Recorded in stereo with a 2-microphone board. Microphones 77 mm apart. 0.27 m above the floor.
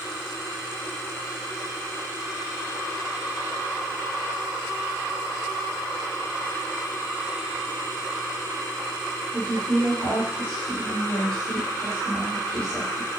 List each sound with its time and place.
9.3 s a woman speaking: 35° right (ahead or behind), 1.8 m